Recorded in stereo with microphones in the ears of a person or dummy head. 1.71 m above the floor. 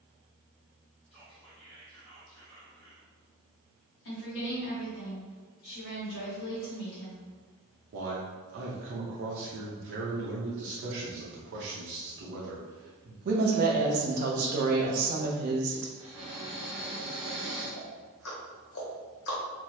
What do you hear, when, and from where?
1.1 s whispering: 5° right (ahead or behind), 0.6 m
4.0 s a woman speaking: 65° left (ahead or behind), 1.4 m
7.9 s a man speaking: 60° right (ahead or behind), 0.8 m
13.2 s a woman speaking: 50° right (ahead or behind), 0.6 m
16.0 s a cupboard door: 15° right (ahead or behind), 1.5 m
17.8 s ticking: 80° left, 1.1 m